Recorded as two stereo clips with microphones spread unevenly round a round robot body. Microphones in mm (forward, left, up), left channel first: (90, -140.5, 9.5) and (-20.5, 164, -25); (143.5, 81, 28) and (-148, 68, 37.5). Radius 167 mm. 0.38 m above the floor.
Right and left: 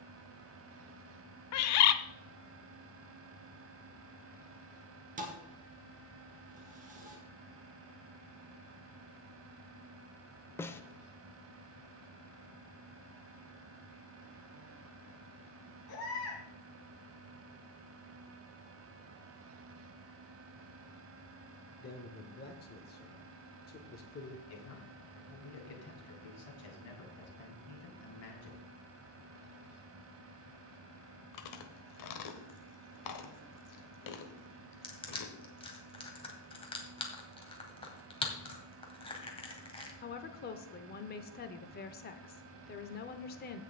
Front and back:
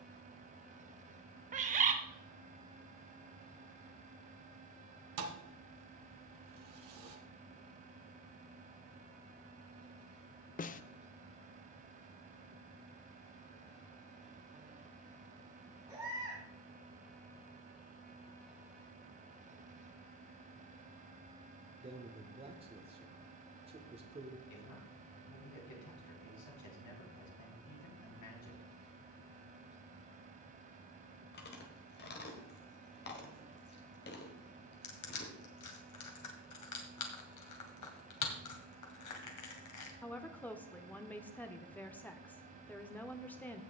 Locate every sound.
1.5 s a bird: 115° right, 0.6 m
5.2 s a thud: straight behind, 1.7 m
10.6 s a snare drum: 15° left, 0.6 m
15.9 s a baby crying: 95° right, 3.5 m
21.8 s a man speaking: 120° right, 1.1 m
24.5 s a man speaking: 25° right, 3 m
31.3 s chewing: 50° right, 1.4 m
34.8 s crushing: 5° left, 2 m
40.0 s a woman speaking: 65° right, 0.8 m